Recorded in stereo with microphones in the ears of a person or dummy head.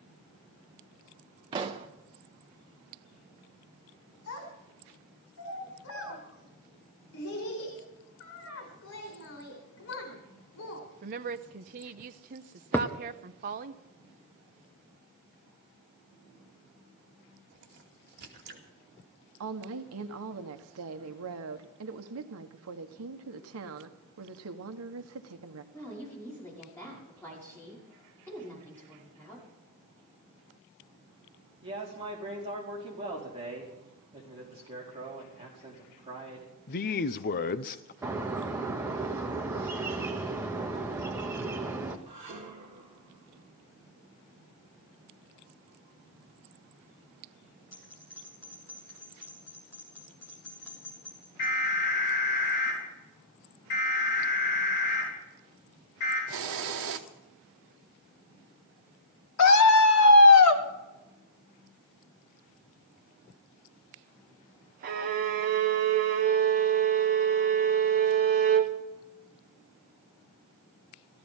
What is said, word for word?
Remember, its continued use tends to stop hair from falling. All night and all the next day they rode, and it was midnight before they came to the town where the two wanderers had taken refuge. Well, you can easily get that, replied she. It is nothing to worry about. Yes, my brains aren't working well today, admitted the Scarecrow with an accent of pride. These words...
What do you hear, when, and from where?
1.5 s a pop: 20° right (ahead or behind), 0.9 m
4.3 s a child speaking: 70° left (ahead or behind), 3.5 m
11.0 s a woman speaking: 40° right (ahead or behind), 0.8 m
12.7 s a thud: 10° left (ahead or behind), 1.1 m
17.5 s a crack: 55° right (ahead or behind), 2.5 m
19.4 s a woman speaking: 75° right (ahead or behind), 1.3 m
25.7 s a woman speaking: 10° left (ahead or behind), 6 m
31.6 s a man speaking: 25° right (ahead or behind), 4.5 m
36.7 s a man speaking: 45° left (ahead or behind), 0.6 m
38.0 s a bird: 10° right (ahead or behind), 1.2 m
42.1 s dishes clattering: 35° right (ahead or behind), 4 m
47.7 s a bell: 10° left (ahead or behind), 3.5 m
51.4 s an alarm: 55° left (ahead or behind), 9 m
56.3 s a hiss: 65° right (ahead or behind), 1.3 m
59.4 s a scream: 85° left, 1.8 m
64.8 s a violin: 45° right (ahead or behind), 1.2 m